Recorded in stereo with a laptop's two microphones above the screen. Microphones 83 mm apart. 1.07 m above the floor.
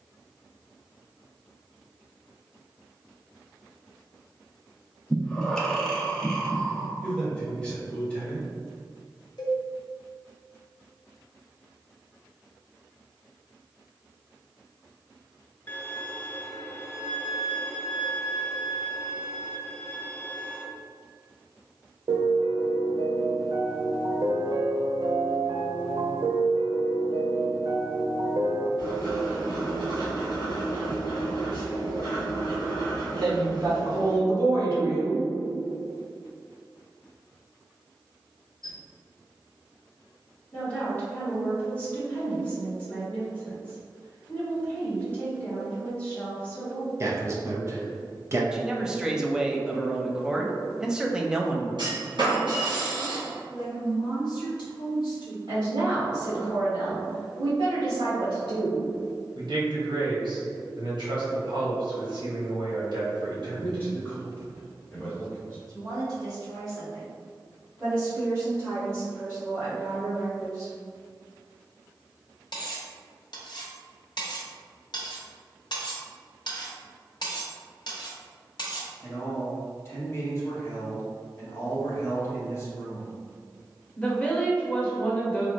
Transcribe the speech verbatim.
يبدأ التلميذ يقول تاني. Then you've got the whole glory to do. No doubt Kenilworth was stupendous in its magnificence, and it will pay you to take down from its shelves several. Katniss moped. Gotcha. She never strays away of her own accord, and certainly no one would. Like a monster toadstool. And now, Sid Coronel, we'd better decide what to do. We dig the graves, and then trust the polyps with sealing away our dead for eternity. Turn it to the cold. It might look innocent. He wanted to destroy something. Let us clear some tidings, Sir Percival, and round our records. In all, ten meetings were held, and all were held in this room. The village was one of those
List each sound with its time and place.
5.1 s breathing: 10° left (ahead or behind), 0.5 m
7.0 s a man speaking: 15° left (ahead or behind), 1.2 m
9.4 s a cowbell: 55° left (ahead or behind), 0.8 m
15.7 s a violin: 20° left (ahead or behind), 0.7 m
22.1 s a piano: 65° right (ahead or behind), 0.6 m
28.8 s writing: 65° right (ahead or behind), 1.9 m
33.2 s a woman speaking: 50° right (ahead or behind), 1.2 m
38.6 s a squeak: 45° right (ahead or behind), 1.7 m
40.5 s a woman speaking: 20° left (ahead or behind), 1.3 m
47.0 s a man speaking: 35° right (ahead or behind), 0.7 m
48.5 s a man speaking: 10° right (ahead or behind), 0.6 m
51.8 s a clunk: 70° right (ahead or behind), 1.8 m
53.5 s a woman speaking: 55° left (ahead or behind), 1.3 m
55.5 s a woman speaking: 70° right (ahead or behind), 1.6 m
59.4 s a man speaking: 65° right (ahead or behind), 1.4 m
63.4 s a man speaking: 25° left (ahead or behind), 1.2 m
65.7 s a woman speaking: 45° right (ahead or behind), 1.6 m
67.8 s a woman speaking: 30° right (ahead or behind), 1.7 m
72.5 s cutlery clinking: 60° left (ahead or behind), 0.7 m
79.0 s a man speaking: 35° left (ahead or behind), 0.9 m
84.0 s a woman speaking: 15° left (ahead or behind), 0.8 m